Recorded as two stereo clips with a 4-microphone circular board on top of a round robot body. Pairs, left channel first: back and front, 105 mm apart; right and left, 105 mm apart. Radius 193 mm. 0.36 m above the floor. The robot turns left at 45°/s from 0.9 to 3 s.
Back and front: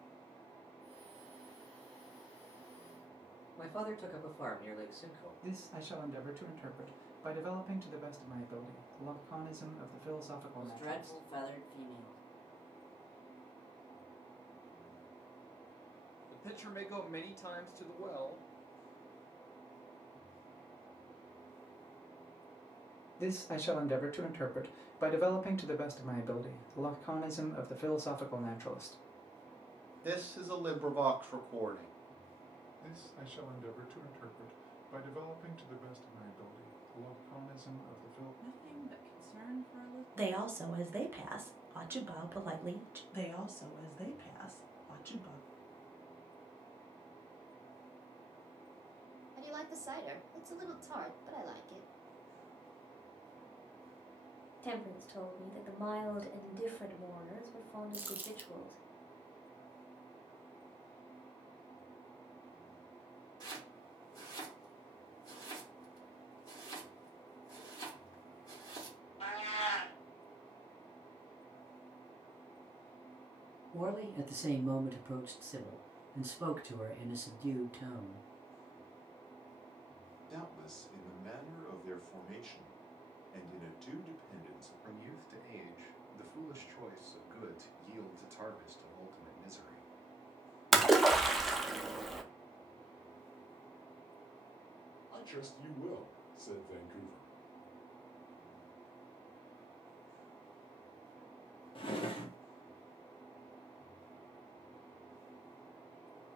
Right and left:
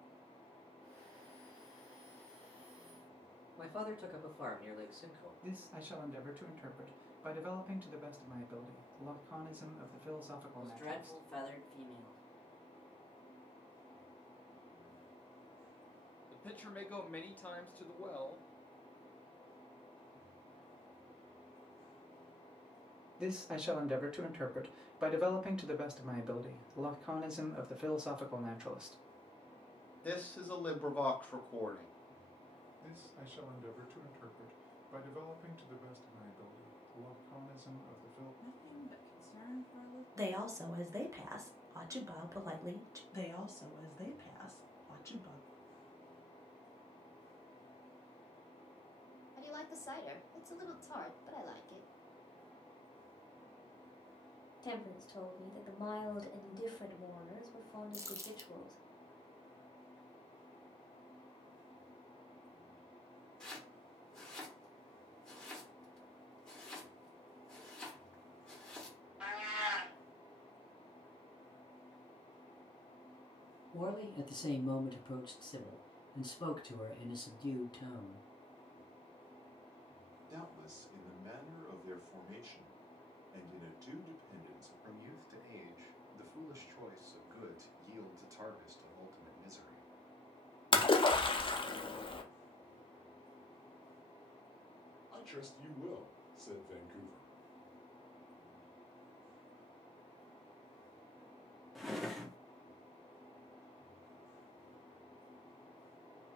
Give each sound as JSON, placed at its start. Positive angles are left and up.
{"t": 3.6, "sound": "a man speaking", "azimuth_deg": 150, "distance_m": 1.3}
{"t": 5.4, "sound": "a man speaking", "azimuth_deg": 35, "distance_m": 1.5}
{"t": 10.6, "sound": "a man speaking", "azimuth_deg": -175, "distance_m": 1.5}
{"t": 16.3, "sound": "a man speaking", "azimuth_deg": -150, "distance_m": 0.9}
{"t": 23.2, "sound": "a man speaking", "azimuth_deg": 160, "distance_m": 1.3}
{"t": 30.0, "sound": "a man speaking", "azimuth_deg": -35, "distance_m": 1.0}
{"t": 32.8, "sound": "a man speaking", "azimuth_deg": 60, "distance_m": 1.4}
{"t": 38.4, "sound": "a woman speaking", "azimuth_deg": -65, "distance_m": 0.9}
{"t": 40.1, "sound": "a woman speaking", "azimuth_deg": 55, "distance_m": 1.0}
{"t": 43.1, "sound": "a woman speaking", "azimuth_deg": -130, "distance_m": 1.5}
{"t": 49.4, "sound": "a woman speaking", "azimuth_deg": -45, "distance_m": 0.9}
{"t": 54.6, "sound": "a woman speaking", "azimuth_deg": -115, "distance_m": 1.1}
{"t": 57.9, "sound": "crumpling", "azimuth_deg": 60, "distance_m": 0.7}
{"t": 63.4, "sound": "chopping", "azimuth_deg": -170, "distance_m": 1.6}
{"t": 69.2, "sound": "a cat meowing", "azimuth_deg": 170, "distance_m": 1.1}
{"t": 73.7, "sound": "a man speaking", "azimuth_deg": -65, "distance_m": 1.3}
{"t": 80.3, "sound": "a man speaking", "azimuth_deg": 95, "distance_m": 1.5}
{"t": 84.8, "sound": "a man speaking", "azimuth_deg": 50, "distance_m": 1.2}
{"t": 90.7, "sound": "a splash", "azimuth_deg": -90, "distance_m": 0.6}
{"t": 95.1, "sound": "a man speaking", "azimuth_deg": -175, "distance_m": 1.4}
{"t": 101.8, "sound": "a drawer", "azimuth_deg": 180, "distance_m": 0.7}